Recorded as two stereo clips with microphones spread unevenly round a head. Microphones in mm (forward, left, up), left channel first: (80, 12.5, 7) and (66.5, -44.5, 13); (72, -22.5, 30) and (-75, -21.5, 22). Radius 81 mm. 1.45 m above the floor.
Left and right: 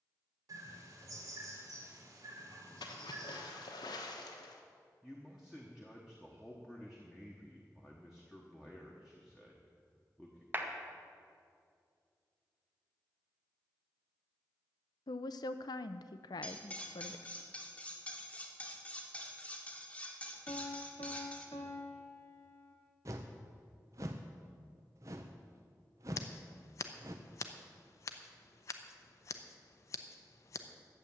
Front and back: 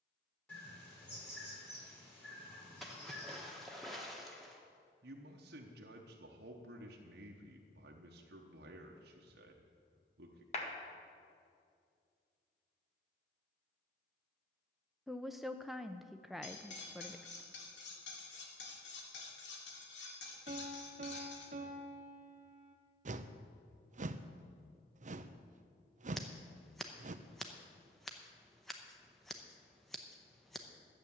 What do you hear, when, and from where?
0.5 s a bird: 80° right, 3.5 m
2.8 s a splash: 90° left, 1.1 m
5.0 s a man speaking: 170° left, 1.0 m
10.5 s a clap: 50° right, 1.9 m
15.1 s a woman speaking: 90° left, 0.5 m
16.4 s cutlery clinking: 10° left, 2 m
20.5 s a piano: 130° left, 0.9 m
23.1 s a whoosh: 155° right, 0.6 m
26.2 s scissors: 85° left, 0.7 m